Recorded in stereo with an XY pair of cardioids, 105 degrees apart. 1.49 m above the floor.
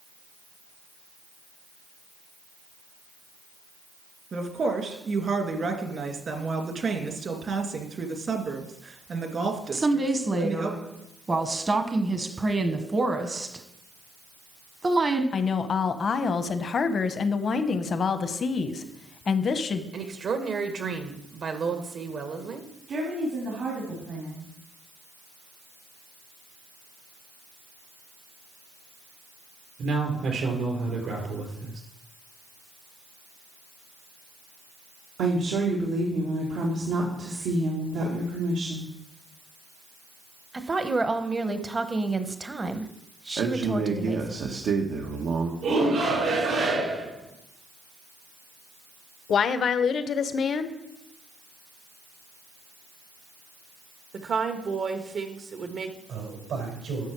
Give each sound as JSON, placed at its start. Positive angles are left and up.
{"t": 4.3, "sound": "a woman speaking", "azimuth_deg": -40, "distance_m": 2.0}
{"t": 9.7, "sound": "a woman speaking", "azimuth_deg": -20, "distance_m": 1.2}
{"t": 15.3, "sound": "a woman speaking", "azimuth_deg": 45, "distance_m": 1.0}
{"t": 19.9, "sound": "a woman speaking", "azimuth_deg": -50, "distance_m": 1.8}
{"t": 22.9, "sound": "a woman speaking", "azimuth_deg": -55, "distance_m": 3.0}
{"t": 29.8, "sound": "a man speaking", "azimuth_deg": -55, "distance_m": 4.5}
{"t": 35.2, "sound": "a woman speaking", "azimuth_deg": -70, "distance_m": 2.0}
{"t": 40.5, "sound": "a woman speaking", "azimuth_deg": -20, "distance_m": 1.1}
{"t": 43.4, "sound": "a man speaking", "azimuth_deg": -60, "distance_m": 1.3}
{"t": 45.6, "sound": "a shout", "azimuth_deg": -60, "distance_m": 5.0}
{"t": 49.3, "sound": "a woman speaking", "azimuth_deg": 55, "distance_m": 0.8}
{"t": 54.1, "sound": "a woman speaking", "azimuth_deg": -50, "distance_m": 1.5}
{"t": 56.1, "sound": "a man speaking", "azimuth_deg": -70, "distance_m": 5.0}